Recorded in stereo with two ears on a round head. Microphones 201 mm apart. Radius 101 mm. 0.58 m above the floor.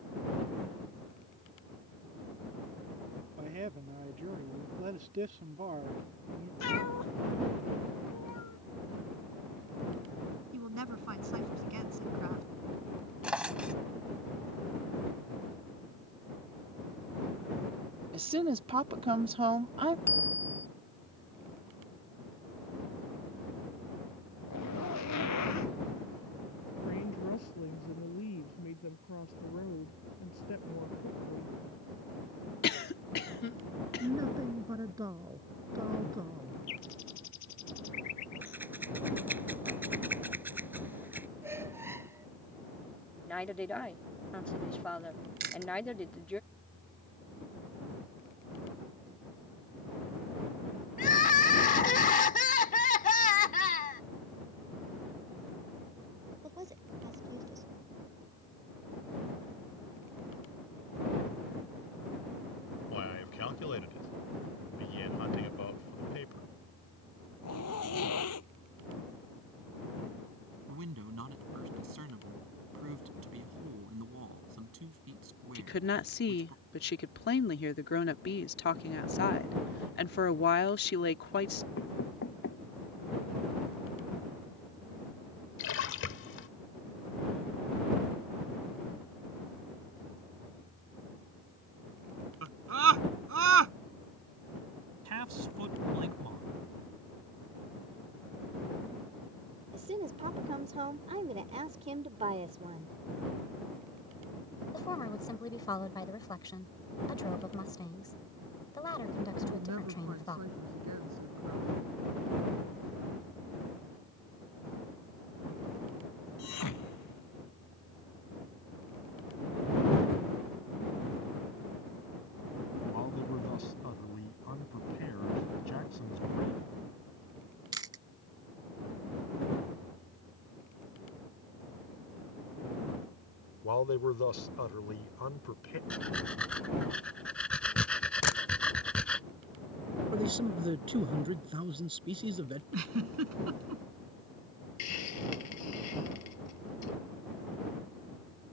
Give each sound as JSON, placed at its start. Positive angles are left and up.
{"t": 3.4, "sound": "a man speaking", "side_deg": -30}
{"t": 6.6, "sound": "a cat meowing", "side_deg": 75}
{"t": 10.5, "sound": "a woman speaking", "side_deg": -75}
{"t": 13.2, "sound": "a drawer", "side_deg": -5}
{"t": 18.1, "sound": "a woman speaking", "side_deg": -25}
{"t": 20.1, "sound": "a bicycle bell", "side_deg": 10}
{"t": 24.5, "sound": "a zipper", "side_deg": 75}
{"t": 26.9, "sound": "a woman speaking", "side_deg": 70}
{"t": 32.6, "sound": "a cough", "side_deg": 45}
{"t": 34.0, "sound": "a woman speaking", "side_deg": -15}
{"t": 36.7, "sound": "a bird", "side_deg": 80}
{"t": 38.4, "sound": "scissors", "side_deg": -10}
{"t": 41.4, "sound": "a squeak", "side_deg": -10}
{"t": 43.2, "sound": "a woman speaking", "side_deg": 5}
{"t": 45.4, "sound": "chewing", "side_deg": -45}
{"t": 51.0, "sound": "crying", "side_deg": 35}
{"t": 56.4, "sound": "a woman speaking", "side_deg": -15}
{"t": 62.9, "sound": "a man speaking", "side_deg": 65}
{"t": 67.4, "sound": "a zipper", "side_deg": 70}
{"t": 70.7, "sound": "a man speaking", "side_deg": -65}
{"t": 75.5, "sound": "a woman speaking", "side_deg": 45}
{"t": 81.8, "sound": "knocking", "side_deg": 55}
{"t": 85.6, "sound": "a splash", "side_deg": 55}
{"t": 92.4, "sound": "a scream", "side_deg": -60}
{"t": 95.0, "sound": "a man speaking", "side_deg": -80}
{"t": 99.7, "sound": "a woman speaking", "side_deg": -30}
{"t": 104.7, "sound": "a woman speaking", "side_deg": 20}
{"t": 109.4, "sound": "a woman speaking", "side_deg": -85}
{"t": 116.4, "sound": "a thud", "side_deg": 80}
{"t": 122.9, "sound": "a man speaking", "side_deg": 60}
{"t": 127.7, "sound": "chewing", "side_deg": -15}
{"t": 133.6, "sound": "a man speaking", "side_deg": 70}
{"t": 135.9, "sound": "breathing", "side_deg": 5}
{"t": 138.2, "sound": "a camera shutter", "side_deg": 70}
{"t": 140.1, "sound": "a man speaking", "side_deg": -20}
{"t": 142.7, "sound": "a giggle", "side_deg": -70}
{"t": 144.8, "sound": "a hiss", "side_deg": 75}